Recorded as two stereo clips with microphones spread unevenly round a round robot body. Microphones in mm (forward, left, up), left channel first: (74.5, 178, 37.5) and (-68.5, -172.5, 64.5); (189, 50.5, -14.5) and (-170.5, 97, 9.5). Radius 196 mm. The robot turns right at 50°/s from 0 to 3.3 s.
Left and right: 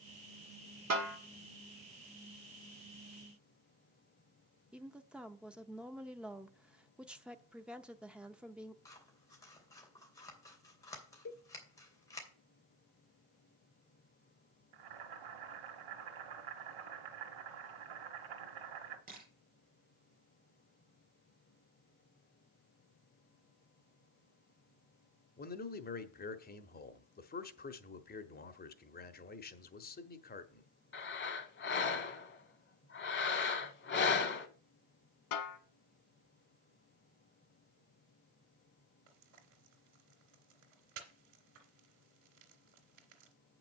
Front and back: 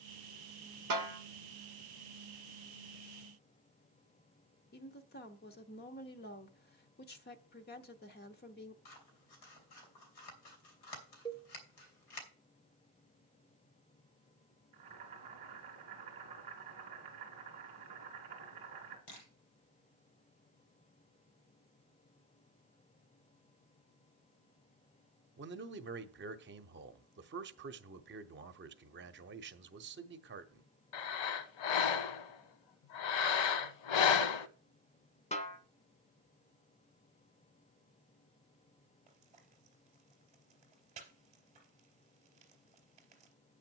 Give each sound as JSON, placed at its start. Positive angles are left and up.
{"t": 0.9, "sound": "a snare drum", "azimuth_deg": -155, "distance_m": 1.8}
{"t": 4.7, "sound": "a woman speaking", "azimuth_deg": -20, "distance_m": 0.7}
{"t": 8.8, "sound": "scissors", "azimuth_deg": -10, "distance_m": 2.5}
{"t": 11.2, "sound": "a cowbell", "azimuth_deg": 55, "distance_m": 1.4}
{"t": 14.7, "sound": "boiling", "azimuth_deg": -115, "distance_m": 1.8}
{"t": 19.1, "sound": "a camera shutter", "azimuth_deg": -45, "distance_m": 4.0}
{"t": 25.4, "sound": "a man speaking", "azimuth_deg": 120, "distance_m": 0.9}
{"t": 30.9, "sound": "breathing", "azimuth_deg": 5, "distance_m": 0.7}
{"t": 35.3, "sound": "a snare drum", "azimuth_deg": 65, "distance_m": 1.7}
{"t": 39.1, "sound": "frying", "azimuth_deg": -115, "distance_m": 2.5}